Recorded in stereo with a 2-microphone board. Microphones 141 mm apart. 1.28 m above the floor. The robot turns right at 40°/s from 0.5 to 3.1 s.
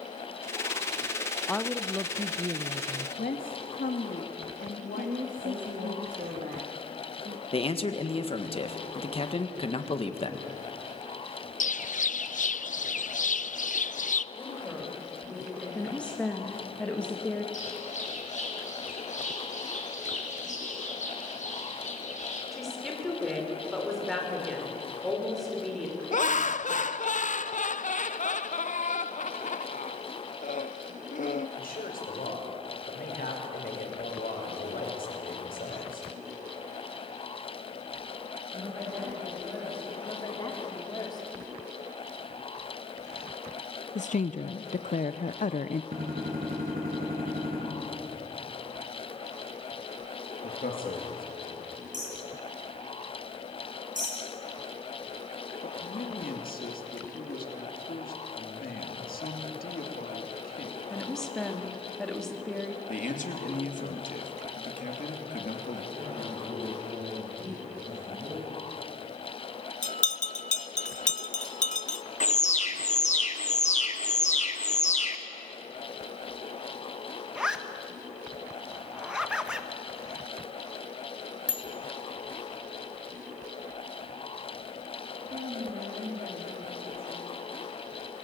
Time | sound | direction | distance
1.5 | a woman speaking | 170° left | 0.8 m
3.2 | a woman speaking | 85° left | 1.8 m
5.0 | a woman speaking | 70° right (ahead or behind) | 2.5 m
7.5 | a man speaking | 40° left (ahead or behind) | 1.5 m
11.6 | a bird | 60° left (ahead or behind) | 0.5 m
14.3 | a woman speaking | 5° right (ahead or behind) | 7 m
15.8 | a woman speaking | 10° left (ahead or behind) | 2 m
17.5 | a bird | 60° left (ahead or behind) | 4.5 m
22.5 | a woman speaking | centre (ahead or behind) | 5.5 m
26.1 | laughter | 60° left (ahead or behind) | 0.9 m
31.6 | a man speaking | 80° left | 5.5 m
38.5 | a woman speaking | centre (ahead or behind) | 7 m
40.0 | a woman speaking | 30° left (ahead or behind) | 3.5 m
44.0 | a woman speaking | 60° left (ahead or behind) | 0.5 m
45.9 | a gunshot | 80° right | 6 m
50.4 | a man speaking | 80° left | 2.5 m
51.9 | hammering | 60° right (ahead or behind) | 9.5 m
55.6 | a man speaking | 85° left | 2.5 m
60.9 | a woman speaking | 5° left (ahead or behind) | 2.5 m
62.9 | a man speaking | 60° left (ahead or behind) | 2.5 m
65.9 | a man speaking | 75° right (ahead or behind) | 10 m
69.8 | a bell | 55° left (ahead or behind) | 0.7 m
72.2 | an alarm | 55° left (ahead or behind) | 1.4 m
77.3 | a zipper | 5° right (ahead or behind) | 1.3 m
81.5 | a bicycle bell | 5° right (ahead or behind) | 2 m
85.3 | a woman speaking | 80° right | 3 m